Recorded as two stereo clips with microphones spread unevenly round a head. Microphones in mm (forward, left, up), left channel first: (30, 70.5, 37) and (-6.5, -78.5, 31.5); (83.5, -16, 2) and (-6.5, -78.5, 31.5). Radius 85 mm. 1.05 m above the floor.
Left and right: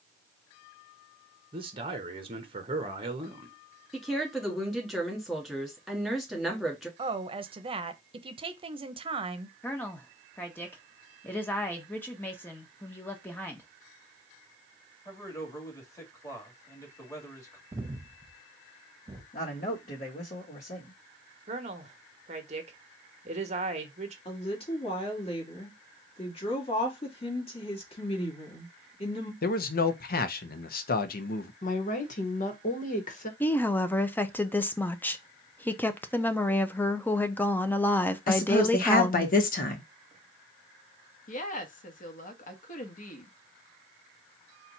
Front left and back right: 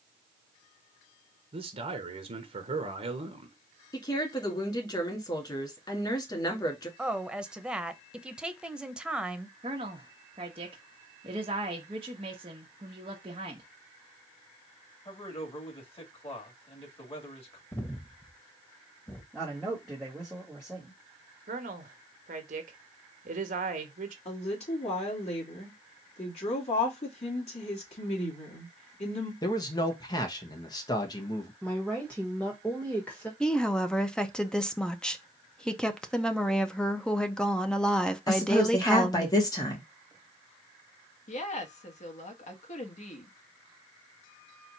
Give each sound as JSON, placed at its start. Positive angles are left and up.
{"t": 1.5, "sound": "a man speaking", "azimuth_deg": -135, "distance_m": 0.9}
{"t": 3.9, "sound": "a woman speaking", "azimuth_deg": -15, "distance_m": 1.9}
{"t": 7.0, "sound": "a woman speaking", "azimuth_deg": -55, "distance_m": 0.8}
{"t": 9.6, "sound": "a woman speaking", "azimuth_deg": 155, "distance_m": 1.0}
{"t": 15.1, "sound": "a man speaking", "azimuth_deg": 5, "distance_m": 2.5}
{"t": 17.7, "sound": "breathing", "azimuth_deg": -35, "distance_m": 0.8}
{"t": 19.3, "sound": "a man speaking", "azimuth_deg": 125, "distance_m": 1.1}
{"t": 21.5, "sound": "a woman speaking", "azimuth_deg": -155, "distance_m": 1.0}
{"t": 24.2, "sound": "a woman speaking", "azimuth_deg": 25, "distance_m": 2.0}
{"t": 29.4, "sound": "a man speaking", "azimuth_deg": 75, "distance_m": 0.8}
{"t": 31.6, "sound": "a woman speaking", "azimuth_deg": 105, "distance_m": 1.2}
{"t": 33.4, "sound": "a woman speaking", "azimuth_deg": 10, "distance_m": 0.6}
{"t": 38.3, "sound": "a woman speaking", "azimuth_deg": 75, "distance_m": 1.0}
{"t": 41.3, "sound": "a woman speaking", "azimuth_deg": 35, "distance_m": 1.2}